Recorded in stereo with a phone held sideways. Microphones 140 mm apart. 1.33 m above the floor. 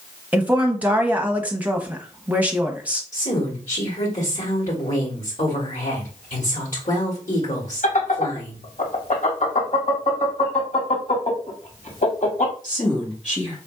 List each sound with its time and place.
0.3 s a woman speaking: 10° right (ahead or behind), 0.9 m
3.1 s a woman speaking: 70° left (ahead or behind), 1.8 m
7.8 s laughter: 65° left (ahead or behind), 2.5 m
12.6 s a woman speaking: 60° left (ahead or behind), 2.5 m